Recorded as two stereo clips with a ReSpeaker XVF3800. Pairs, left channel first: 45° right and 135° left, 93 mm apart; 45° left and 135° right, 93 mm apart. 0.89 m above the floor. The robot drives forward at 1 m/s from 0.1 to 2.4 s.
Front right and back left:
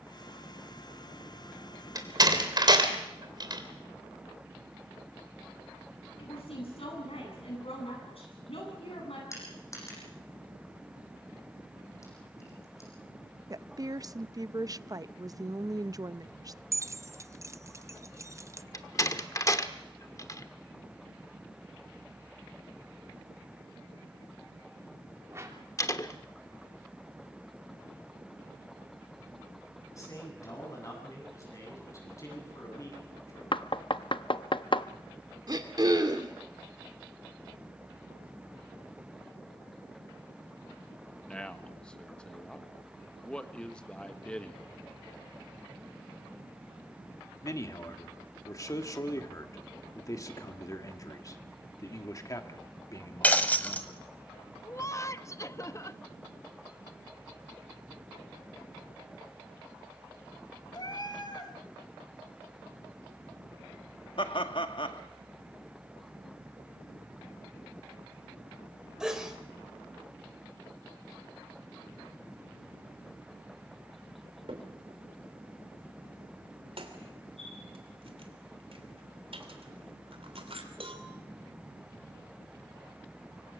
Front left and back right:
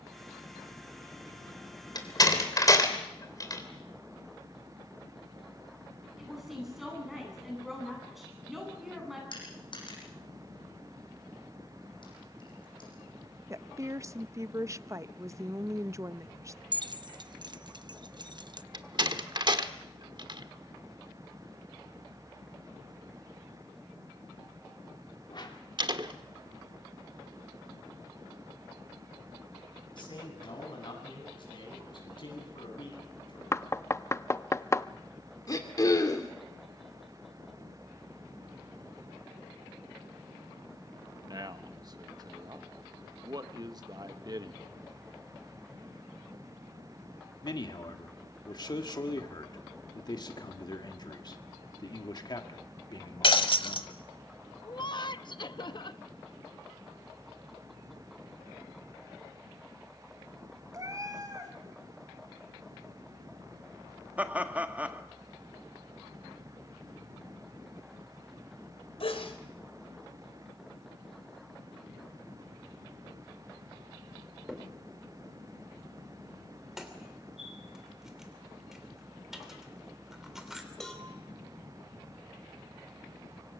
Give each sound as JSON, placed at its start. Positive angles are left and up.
{"t": 1.9, "sound": "a door slam", "azimuth_deg": 85, "distance_m": 3.0}
{"t": 6.2, "sound": "a woman speaking", "azimuth_deg": -50, "distance_m": 10.0}
{"t": 9.3, "sound": "crushing", "azimuth_deg": 15, "distance_m": 9.5}
{"t": 13.5, "sound": "a woman speaking", "azimuth_deg": 175, "distance_m": 0.5}
{"t": 16.7, "sound": "keys jangling", "azimuth_deg": -170, "distance_m": 0.6}
{"t": 18.7, "sound": "a door slam", "azimuth_deg": -100, "distance_m": 1.3}
{"t": 25.3, "sound": "a whoosh", "azimuth_deg": 75, "distance_m": 3.0}
{"t": 29.9, "sound": "a man speaking", "azimuth_deg": 10, "distance_m": 9.5}
{"t": 33.5, "sound": "knocking", "azimuth_deg": -15, "distance_m": 0.6}
{"t": 35.5, "sound": "throat clearing", "azimuth_deg": 95, "distance_m": 2.5}
{"t": 41.3, "sound": "a man speaking", "azimuth_deg": -120, "distance_m": 1.3}
{"t": 47.4, "sound": "a man speaking", "azimuth_deg": 5, "distance_m": 2.0}
{"t": 53.2, "sound": "breaking glass", "azimuth_deg": 30, "distance_m": 1.3}
{"t": 54.6, "sound": "laughter", "azimuth_deg": 10, "distance_m": 0.8}
{"t": 60.7, "sound": "a cat meowing", "azimuth_deg": -85, "distance_m": 2.5}
{"t": 64.2, "sound": "laughter", "azimuth_deg": -60, "distance_m": 1.5}
{"t": 69.0, "sound": "a sneeze", "azimuth_deg": 55, "distance_m": 4.0}
{"t": 74.5, "sound": "a crack", "azimuth_deg": 140, "distance_m": 3.0}
{"t": 80.8, "sound": "a cowbell", "azimuth_deg": 130, "distance_m": 3.0}